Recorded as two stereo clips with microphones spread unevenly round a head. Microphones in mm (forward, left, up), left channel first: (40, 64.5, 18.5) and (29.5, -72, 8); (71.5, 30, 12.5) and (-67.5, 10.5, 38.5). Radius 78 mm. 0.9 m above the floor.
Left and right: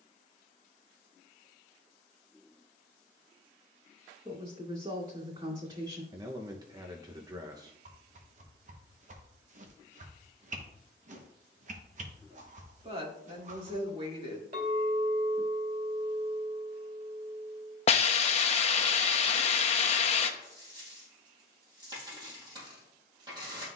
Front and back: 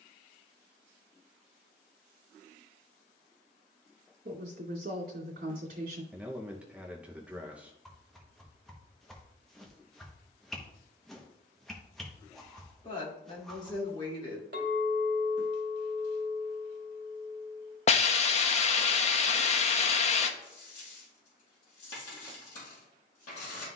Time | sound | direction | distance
4.2 | a woman speaking | 155° right | 2 m
6.1 | a man speaking | 80° right | 0.6 m
7.8 | a whoosh | 75° right | 0.9 m
12.8 | a woman speaking | 50° right | 2 m
14.5 | a clink | 145° right | 2.5 m
17.9 | a hiss | 40° left | 0.8 m
20.4 | a dropped coin | 35° right | 3.5 m